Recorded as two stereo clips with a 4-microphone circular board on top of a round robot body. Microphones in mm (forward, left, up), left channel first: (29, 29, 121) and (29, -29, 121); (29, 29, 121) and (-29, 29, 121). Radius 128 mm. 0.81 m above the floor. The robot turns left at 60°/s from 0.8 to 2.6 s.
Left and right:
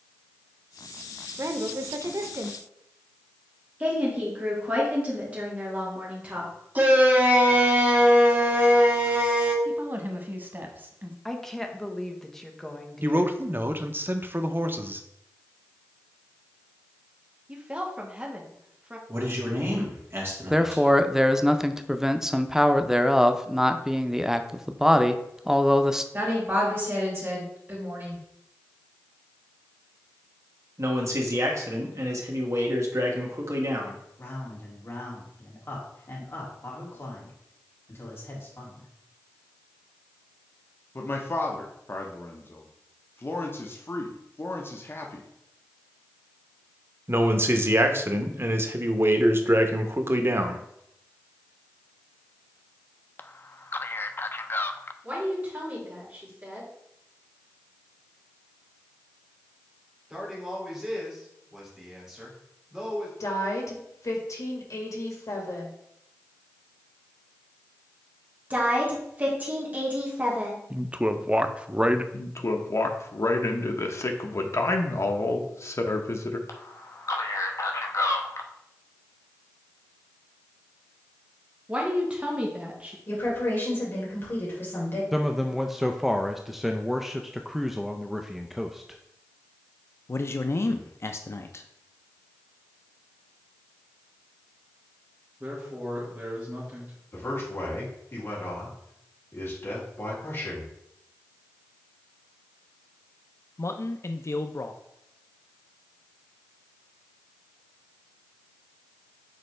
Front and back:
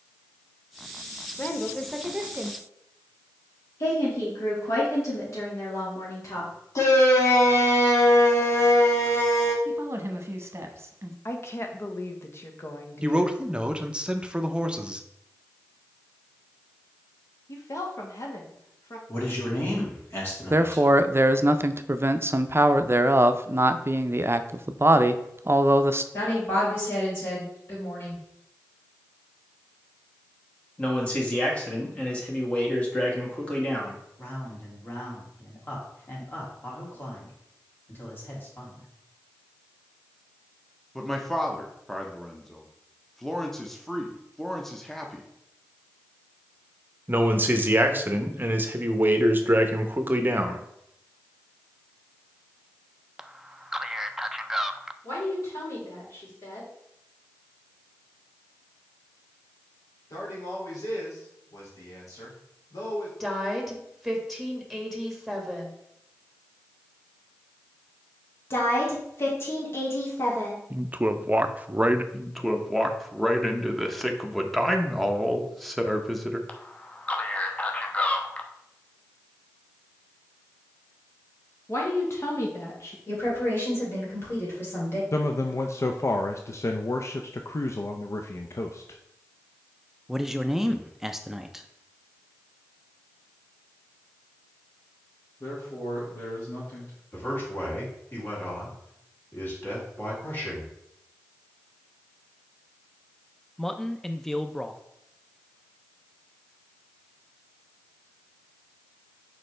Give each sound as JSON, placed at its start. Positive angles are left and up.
{"t": 1.4, "sound": "a woman speaking", "azimuth_deg": -60, "distance_m": 0.8}
{"t": 3.8, "sound": "a woman speaking", "azimuth_deg": -25, "distance_m": 1.8}
{"t": 6.8, "sound": "a shout", "azimuth_deg": -30, "distance_m": 1.7}
{"t": 9.7, "sound": "a woman speaking", "azimuth_deg": -140, "distance_m": 1.0}
{"t": 11.2, "sound": "a woman speaking", "azimuth_deg": 5, "distance_m": 1.0}
{"t": 13.0, "sound": "a man speaking", "azimuth_deg": -115, "distance_m": 0.7}
{"t": 17.5, "sound": "a woman speaking", "azimuth_deg": -20, "distance_m": 1.3}
{"t": 19.1, "sound": "a man speaking", "azimuth_deg": -45, "distance_m": 1.9}
{"t": 20.5, "sound": "a man speaking", "azimuth_deg": -165, "distance_m": 0.5}
{"t": 26.1, "sound": "a woman speaking", "azimuth_deg": -40, "distance_m": 3.5}
{"t": 30.8, "sound": "a man speaking", "azimuth_deg": -65, "distance_m": 1.5}
{"t": 34.2, "sound": "a man speaking", "azimuth_deg": 50, "distance_m": 2.5}
{"t": 41.0, "sound": "a man speaking", "azimuth_deg": 80, "distance_m": 0.9}
{"t": 47.1, "sound": "a man speaking", "azimuth_deg": -130, "distance_m": 0.7}
{"t": 53.2, "sound": "a man speaking", "azimuth_deg": 100, "distance_m": 0.5}
{"t": 55.0, "sound": "a woman speaking", "azimuth_deg": -30, "distance_m": 3.5}
{"t": 60.1, "sound": "a man speaking", "azimuth_deg": -10, "distance_m": 2.5}
{"t": 63.2, "sound": "a woman speaking", "azimuth_deg": 90, "distance_m": 1.8}
{"t": 68.5, "sound": "a woman speaking", "azimuth_deg": -35, "distance_m": 1.9}
{"t": 70.7, "sound": "a man speaking", "azimuth_deg": -145, "distance_m": 0.5}
{"t": 72.1, "sound": "a man speaking", "azimuth_deg": 90, "distance_m": 0.9}
{"t": 76.5, "sound": "a man speaking", "azimuth_deg": 65, "distance_m": 1.0}
{"t": 81.7, "sound": "a woman speaking", "azimuth_deg": -25, "distance_m": 1.3}
{"t": 83.1, "sound": "a woman speaking", "azimuth_deg": 40, "distance_m": 3.5}
{"t": 85.1, "sound": "a man speaking", "azimuth_deg": -5, "distance_m": 0.6}
{"t": 90.1, "sound": "a man speaking", "azimuth_deg": 95, "distance_m": 0.5}
{"t": 95.4, "sound": "a man speaking", "azimuth_deg": -25, "distance_m": 1.9}
{"t": 97.1, "sound": "a man speaking", "azimuth_deg": 50, "distance_m": 2.5}
{"t": 103.6, "sound": "a man speaking", "azimuth_deg": 80, "distance_m": 0.5}